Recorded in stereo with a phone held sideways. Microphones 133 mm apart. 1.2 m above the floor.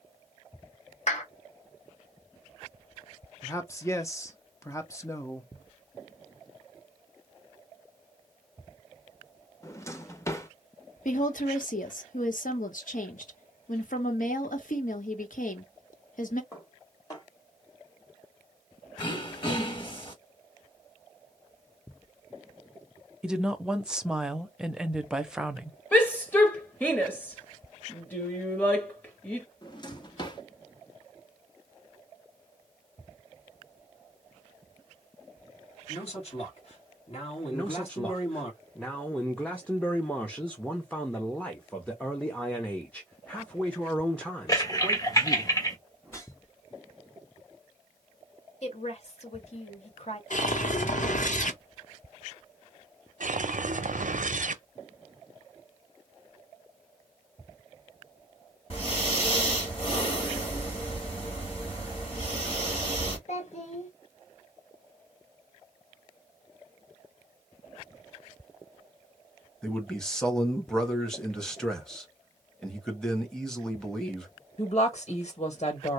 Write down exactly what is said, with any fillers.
Perhaps yes, perhaps no. Behold Tiresias, who his semblance changed, when from a male a female he became. His ma- He did not once smile, and ended by frowning. Mister Penis, do you like Pete? No such luck. Now in no Glastonbury Mar- Now in Glastonbury Marshes, one found the life of the early Iron Age, halfway to our own times. Quite beautiful. It rests with you, he cried. They would be sullen brothers in distress, and he could then easily believe. Two blocks east was that bar.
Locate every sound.
1.1 s a clap: 55° left (ahead or behind), 1.6 m
3.4 s a man speaking: 20° left (ahead or behind), 0.6 m
9.6 s a drawer: 20° left (ahead or behind), 0.6 m
11.1 s a woman speaking: 80° left, 1.0 m
16.5 s dishes clattering: 30° left (ahead or behind), 2.5 m
19.0 s throat clearing: 35° left (ahead or behind), 1.4 m
23.2 s a woman speaking: 5° right (ahead or behind), 0.6 m
25.9 s a shout: 10° left (ahead or behind), 0.7 m
29.6 s a drawer: 35° left (ahead or behind), 0.8 m
35.9 s a man speaking: 50° left (ahead or behind), 2 m
37.5 s a man speaking: 10° left (ahead or behind), 0.7 m
44.5 s typing on a keyboard: 30° left (ahead or behind), 1.4 m
46.0 s a whoosh: 20° left (ahead or behind), 1.9 m
48.6 s a woman speaking: 55° left (ahead or behind), 1.6 m
50.3 s a whoosh: 70° left (ahead or behind), 0.8 m
53.2 s a whoosh: 75° right (ahead or behind), 0.5 m
58.7 s breathing: 45° left (ahead or behind), 2.5 m
63.3 s a child speaking: 60° left (ahead or behind), 0.5 m
69.6 s a man speaking: 5° left (ahead or behind), 1.2 m
74.6 s a woman speaking: 55° left (ahead or behind), 1.1 m